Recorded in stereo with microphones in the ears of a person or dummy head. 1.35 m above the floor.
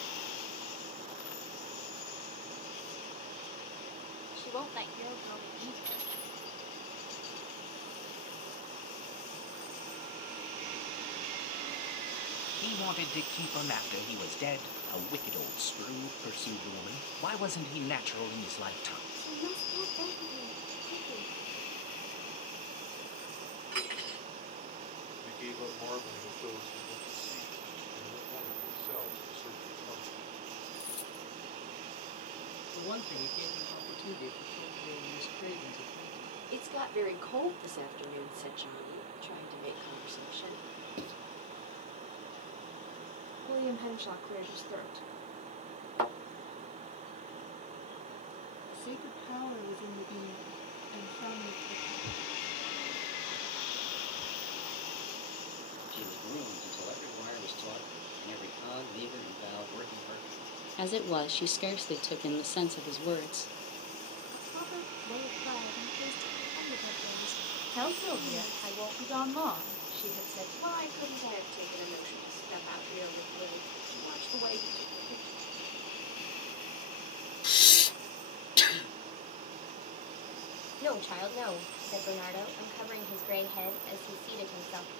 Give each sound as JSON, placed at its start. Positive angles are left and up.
{"t": 4.3, "sound": "a woman speaking", "side_deg": 35, "distance_m": 0.6}
{"t": 5.8, "sound": "a dropped coin", "side_deg": -10, "distance_m": 0.8}
{"t": 12.6, "sound": "a man speaking", "side_deg": 50, "distance_m": 0.5}
{"t": 19.1, "sound": "a woman speaking", "side_deg": 15, "distance_m": 1.3}
{"t": 23.7, "sound": "cutlery clinking", "side_deg": -50, "distance_m": 1.1}
{"t": 25.2, "sound": "a man speaking", "side_deg": 0, "distance_m": 1.7}
{"t": 30.8, "sound": "keys jangling", "side_deg": 50, "distance_m": 1.3}
{"t": 32.8, "sound": "a man speaking", "side_deg": 50, "distance_m": 1.2}
{"t": 36.5, "sound": "a woman speaking", "side_deg": -65, "distance_m": 1.3}
{"t": 41.0, "sound": "writing", "side_deg": -40, "distance_m": 1.3}
{"t": 43.5, "sound": "a woman speaking", "side_deg": -50, "distance_m": 1.0}
{"t": 46.0, "sound": "a thud", "side_deg": -45, "distance_m": 1.1}
{"t": 48.7, "sound": "a woman speaking", "side_deg": 30, "distance_m": 1.9}
{"t": 52.0, "sound": "tearing paper", "side_deg": -55, "distance_m": 1.1}
{"t": 55.9, "sound": "a man speaking", "side_deg": 35, "distance_m": 1.6}
{"t": 60.8, "sound": "a woman speaking", "side_deg": 30, "distance_m": 0.5}
{"t": 64.3, "sound": "a woman speaking", "side_deg": -60, "distance_m": 0.8}
{"t": 67.7, "sound": "a woman speaking", "side_deg": -5, "distance_m": 0.8}
{"t": 70.6, "sound": "a woman speaking", "side_deg": -60, "distance_m": 1.3}
{"t": 77.4, "sound": "breathing", "side_deg": 25, "distance_m": 0.5}
{"t": 80.8, "sound": "a woman speaking", "side_deg": 10, "distance_m": 1.7}